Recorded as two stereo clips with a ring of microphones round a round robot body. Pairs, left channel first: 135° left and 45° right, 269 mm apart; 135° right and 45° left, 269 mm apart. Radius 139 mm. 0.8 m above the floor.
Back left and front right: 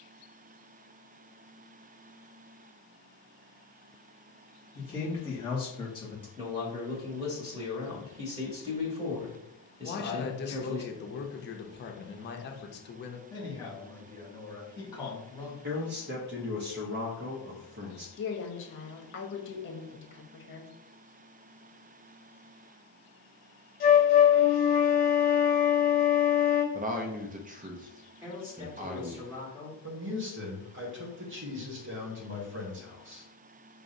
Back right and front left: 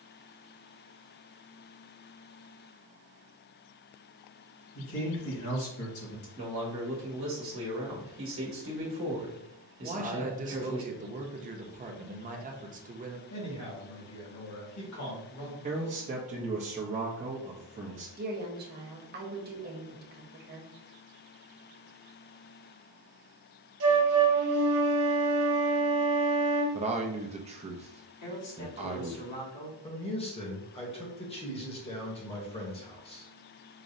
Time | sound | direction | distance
4.8 | a man speaking | 155° right | 1.6 m
6.4 | a man speaking | 20° left | 1.2 m
9.8 | a man speaking | 95° left | 0.6 m
13.3 | a man speaking | 150° right | 1.5 m
15.6 | a man speaking | 10° right | 0.6 m
18.2 | a woman speaking | 95° left | 0.9 m
23.8 | a flute | 80° left | 0.9 m
26.7 | a man speaking | 5° right | 0.5 m
28.2 | a man speaking | 125° right | 1.7 m
29.8 | a man speaking | 70° right | 1.1 m